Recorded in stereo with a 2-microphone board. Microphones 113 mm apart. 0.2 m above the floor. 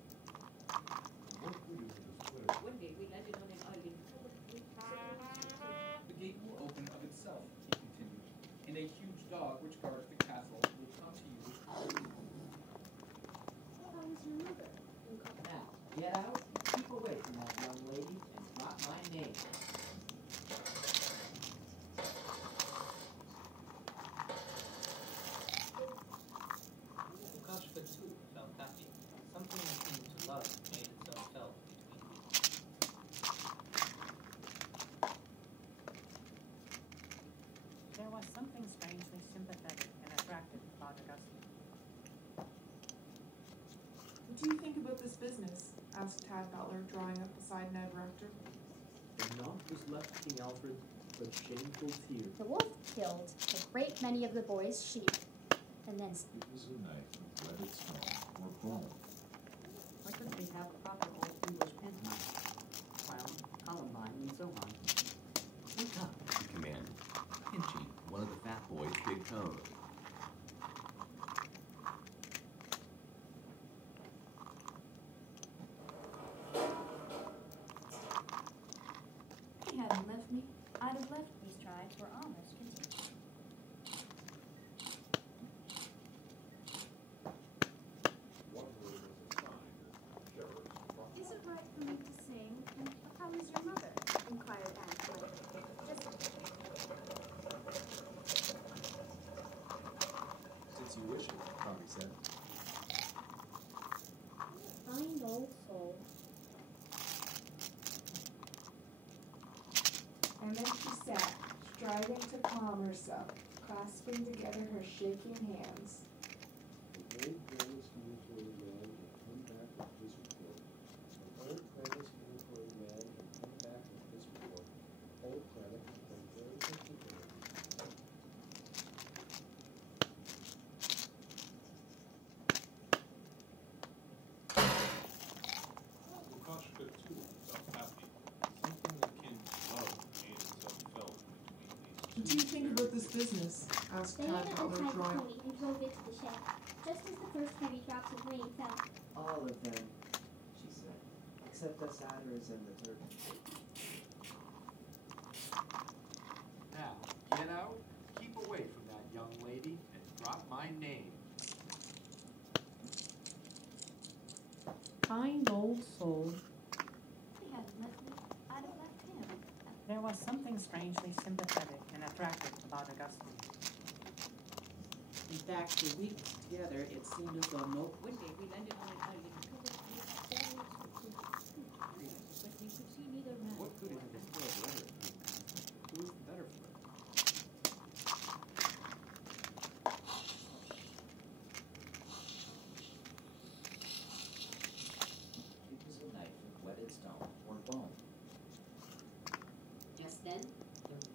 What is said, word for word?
One day we landed on an island covered with sails. The gate will open of itself, he continued, and a huge dog which guards the castle will come to you with food. How is your mother? Now, get out and keep away from that young lady and drop my name. Lukashka too felt happy. Something that seemed to love made itself felt between them. There was something strangely sympathetic and attractive about Augustine. What do you think about this business? Asked Tad Butler, drawing up beside Ned Rector. The knock was left King Alfred, but shameful tears. The wolf killed a great many of the boys' sheep, and then... It was a night of wedded snow or bone. Why couldn't we have a proper old English pantomime? Clown, Columbine, and so on. Wake up, he commanded, pinching one of the fat boy's big toes. If he hadn't left me, I'd have left. These tribes were almost continued. Is it right for me to sing? And how is your mother? Inquired Aunt Gwen. Just since you wish it, Tommy said. Fine old soul. And then she sat, striving to calm herself, clasping together her shaking hands. The old Travis military man had come back with his report. The old Travis military man had come back with his report. Old Travis had been very particular. Lukashka too felt happy. Something akin to love made itself felt between these two. What do you think about this business? Asked Tad Butler, drawing. They and drove it to the shed, just as the first heavy drops of rain fell. All of them, she said, except the satyrs and the turtles. Now, get out, keep away from that young lady, and drop my name. Kind old soul. He hadn't left me, I'd have left him. There was something strangely sympathetic and attractive about Augustine. In fact, for weeks together, it seemed as though no... One day we landed on an island covered with sails, but we could see neither man. What good is this world letter? Who is the better for it? It was a knife of wedded stone or bone. Just then, the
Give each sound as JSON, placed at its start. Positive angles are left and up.
{"t": 1.3, "sound": "a man speaking", "side_deg": 20, "distance_m": 5.0}
{"t": 2.6, "sound": "a woman speaking", "side_deg": 10, "distance_m": 4.0}
{"t": 4.8, "sound": "a trumpet", "side_deg": -25, "distance_m": 1.4}
{"t": 6.1, "sound": "a man speaking", "side_deg": -15, "distance_m": 4.0}
{"t": 11.7, "sound": "tape being pulled", "side_deg": 35, "distance_m": 1.2}
{"t": 13.9, "sound": "a woman speaking", "side_deg": 5, "distance_m": 5.5}
{"t": 15.4, "sound": "a man speaking", "side_deg": 30, "distance_m": 2.5}
{"t": 19.4, "sound": "a dropped coin", "side_deg": 15, "distance_m": 5.0}
{"t": 25.8, "sound": "a cowbell", "side_deg": -40, "distance_m": 1.4}
{"t": 27.3, "sound": "a man speaking", "side_deg": 0, "distance_m": 5.0}
{"t": 31.2, "sound": "a snare drum", "side_deg": -5, "distance_m": 3.0}
{"t": 38.0, "sound": "a man speaking", "side_deg": 15, "distance_m": 1.0}
{"t": 44.3, "sound": "a woman speaking", "side_deg": 15, "distance_m": 1.3}
{"t": 49.2, "sound": "a man speaking", "side_deg": -20, "distance_m": 3.0}
{"t": 52.4, "sound": "a woman speaking", "side_deg": -25, "distance_m": 1.0}
{"t": 56.3, "sound": "a man speaking", "side_deg": -40, "distance_m": 2.5}
{"t": 60.0, "sound": "a man speaking", "side_deg": 30, "distance_m": 1.3}
{"t": 65.8, "sound": "a man speaking", "side_deg": 5, "distance_m": 1.4}
{"t": 68.9, "sound": "a finger snap", "side_deg": -20, "distance_m": 1.0}
{"t": 75.8, "sound": "a sliding door", "side_deg": -15, "distance_m": 3.5}
{"t": 79.6, "sound": "a woman speaking", "side_deg": 20, "distance_m": 1.9}
{"t": 81.4, "sound": "a woman speaking", "side_deg": 15, "distance_m": 1.4}
{"t": 82.9, "sound": "a camera shutter", "side_deg": -45, "distance_m": 1.1}
{"t": 88.5, "sound": "a man speaking", "side_deg": -15, "distance_m": 3.5}
{"t": 91.2, "sound": "a woman speaking", "side_deg": -30, "distance_m": 2.0}
{"t": 93.2, "sound": "a woman speaking", "side_deg": 20, "distance_m": 1.1}
{"t": 95.1, "sound": "boiling", "side_deg": 25, "distance_m": 2.0}
{"t": 100.8, "sound": "a man speaking", "side_deg": -35, "distance_m": 1.3}
{"t": 104.9, "sound": "a woman speaking", "side_deg": 0, "distance_m": 4.0}
{"t": 110.4, "sound": "a woman speaking", "side_deg": 5, "distance_m": 4.0}
{"t": 116.9, "sound": "a man speaking", "side_deg": 0, "distance_m": 3.0}
{"t": 121.2, "sound": "a man speaking", "side_deg": -10, "distance_m": 4.5}
{"t": 127.8, "sound": "a microwave", "side_deg": -30, "distance_m": 3.0}
{"t": 134.5, "sound": "a door slam", "side_deg": 20, "distance_m": 5.5}
{"t": 136.3, "sound": "a man speaking", "side_deg": 5, "distance_m": 4.0}
{"t": 142.2, "sound": "a woman speaking", "side_deg": 25, "distance_m": 3.0}
{"t": 144.2, "sound": "a woman speaking", "side_deg": -5, "distance_m": 4.0}
{"t": 149.2, "sound": "a man speaking", "side_deg": 25, "distance_m": 3.5}
{"t": 153.1, "sound": "tape being pulled", "side_deg": 5, "distance_m": 3.0}
{"t": 156.7, "sound": "a man speaking", "side_deg": 10, "distance_m": 2.0}
{"t": 161.4, "sound": "chewing", "side_deg": 25, "distance_m": 0.6}
{"t": 165.0, "sound": "a woman speaking", "side_deg": 0, "distance_m": 1.0}
{"t": 167.3, "sound": "a woman speaking", "side_deg": 25, "distance_m": 1.5}
{"t": 169.9, "sound": "a man speaking", "side_deg": 20, "distance_m": 1.0}
{"t": 175.3, "sound": "a woman speaking", "side_deg": 0, "distance_m": 3.0}
{"t": 178.0, "sound": "a woman speaking", "side_deg": -10, "distance_m": 3.0}
{"t": 183.5, "sound": "a man speaking", "side_deg": 0, "distance_m": 1.6}
{"t": 190.0, "sound": "breathing", "side_deg": 55, "distance_m": 0.7}
{"t": 195.7, "sound": "a man speaking", "side_deg": 20, "distance_m": 4.0}
{"t": 200.0, "sound": "a woman speaking", "side_deg": -60, "distance_m": 2.5}